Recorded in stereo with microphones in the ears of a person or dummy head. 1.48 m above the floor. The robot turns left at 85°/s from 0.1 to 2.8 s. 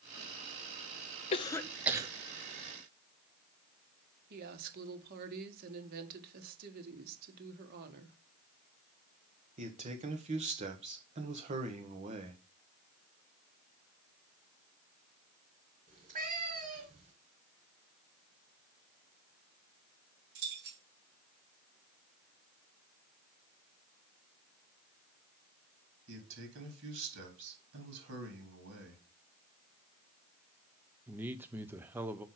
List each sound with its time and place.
1.3 s a cough: 35° left (ahead or behind), 0.8 m; by 2.1 s 25° right (ahead or behind), 0.8 m
4.3 s a woman speaking: 55° right (ahead or behind), 1.5 m
9.6 s a man speaking: 40° right (ahead or behind), 1.4 m
15.9 s a cat meowing: 45° right (ahead or behind), 5.5 m
20.4 s keys jangling: 70° right (ahead or behind), 3.5 m
26.1 s a man speaking: 80° right, 3 m
31.1 s a man speaking: 10° right (ahead or behind), 0.7 m